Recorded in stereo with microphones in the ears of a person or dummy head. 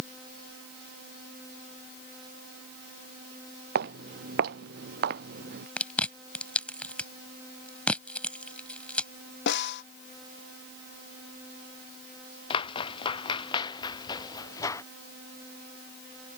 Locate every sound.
3.8 s footsteps: 55° right (ahead or behind)
5.8 s chewing: 10° left (ahead or behind)
9.5 s a snare drum: 55° left (ahead or behind)
12.5 s footsteps: 30° left (ahead or behind); by 14.8 s 20° left (ahead or behind)